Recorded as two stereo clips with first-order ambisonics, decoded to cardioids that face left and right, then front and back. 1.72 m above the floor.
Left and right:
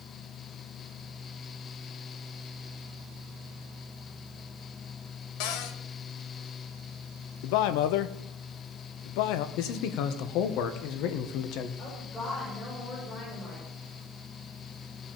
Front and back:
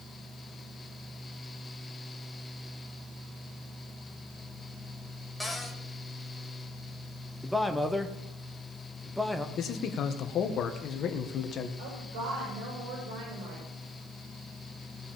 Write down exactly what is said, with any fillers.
Goodbye, Mother. Goodbye, huh? This is because the whole work is written from the Gen... Oh, God, no more dynamite.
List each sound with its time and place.
5.4 s a cupboard door: 90° left, 1.7 m
7.4 s a man speaking: 90° left, 1.2 m
9.6 s a man speaking: 60° left, 1.7 m
11.8 s a woman speaking: 170° left, 7 m